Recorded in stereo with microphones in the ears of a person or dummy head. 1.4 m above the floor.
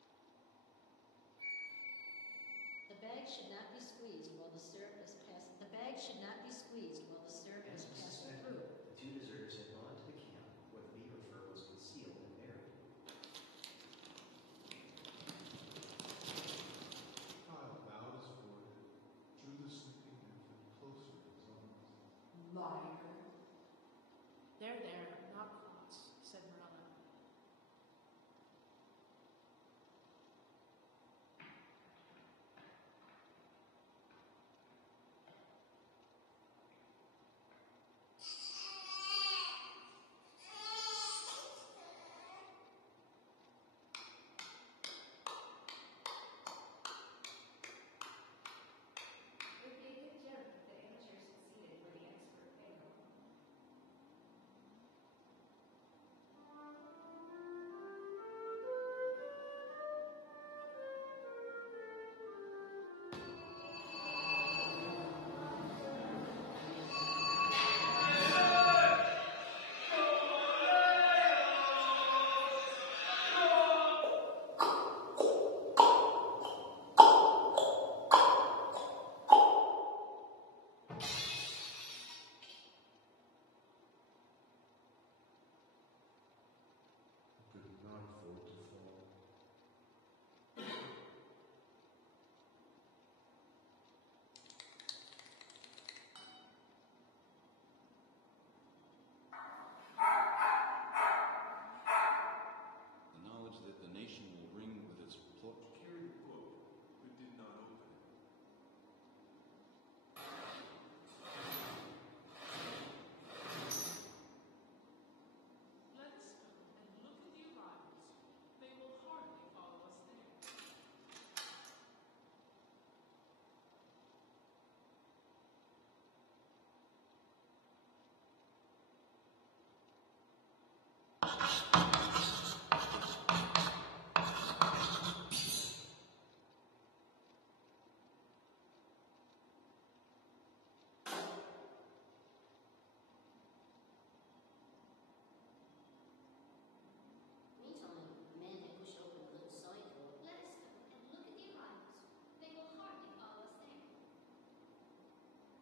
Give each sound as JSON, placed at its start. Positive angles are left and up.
{"t": 1.4, "sound": "a flute", "side_deg": -30, "distance_m": 0.8}
{"t": 2.9, "sound": "a woman speaking", "side_deg": 20, "distance_m": 1.1}
{"t": 5.6, "sound": "a woman speaking", "side_deg": 75, "distance_m": 1.0}
{"t": 7.6, "sound": "a man speaking", "side_deg": 15, "distance_m": 2.0}
{"t": 13.1, "sound": "crumpling", "side_deg": -35, "distance_m": 0.6}
{"t": 17.4, "sound": "a man speaking", "side_deg": -30, "distance_m": 1.2}
{"t": 22.3, "sound": "a woman speaking", "side_deg": 65, "distance_m": 1.2}
{"t": 24.6, "sound": "a woman speaking", "side_deg": -45, "distance_m": 0.7}
{"t": 31.4, "sound": "typing on a keyboard", "side_deg": 60, "distance_m": 1.9}
{"t": 38.2, "sound": "a baby crying", "side_deg": 65, "distance_m": 2.0}
{"t": 43.9, "sound": "a clap", "side_deg": 45, "distance_m": 0.9}
{"t": 49.6, "sound": "a woman speaking", "side_deg": -30, "distance_m": 2.5}
{"t": 56.3, "sound": "a flute", "side_deg": -65, "distance_m": 1.8}
{"t": 63.1, "sound": "a phone ringing", "side_deg": 15, "distance_m": 1.5}
{"t": 68.0, "sound": "singing", "side_deg": 80, "distance_m": 1.8}
{"t": 74.0, "sound": "ticking", "side_deg": -15, "distance_m": 0.8}
{"t": 80.9, "sound": "breaking glass", "side_deg": 10, "distance_m": 1.8}
{"t": 87.4, "sound": "a man speaking", "side_deg": -55, "distance_m": 0.8}
{"t": 90.6, "sound": "a cough", "side_deg": 40, "distance_m": 2.0}
{"t": 94.3, "sound": "a finger snap", "side_deg": 20, "distance_m": 0.6}
{"t": 96.2, "sound": "a guitar", "side_deg": -25, "distance_m": 1.0}
{"t": 99.3, "sound": "a dog barking", "side_deg": 60, "distance_m": 2.0}
{"t": 103.1, "sound": "a man speaking", "side_deg": -40, "distance_m": 0.5}
{"t": 105.6, "sound": "a man speaking", "side_deg": 80, "distance_m": 1.1}
{"t": 110.2, "sound": "a sliding door", "side_deg": -10, "distance_m": 1.0}
{"t": 115.9, "sound": "a woman speaking", "side_deg": 70, "distance_m": 1.2}
{"t": 120.4, "sound": "keys jangling", "side_deg": -55, "distance_m": 0.6}
{"t": 131.2, "sound": "writing", "side_deg": -85, "distance_m": 0.5}
{"t": 135.3, "sound": "a clunk", "side_deg": -40, "distance_m": 2.0}
{"t": 141.1, "sound": "a door slam", "side_deg": 0, "distance_m": 0.8}
{"t": 147.6, "sound": "a woman speaking", "side_deg": 55, "distance_m": 1.3}
{"t": 150.2, "sound": "a woman speaking", "side_deg": 45, "distance_m": 2.0}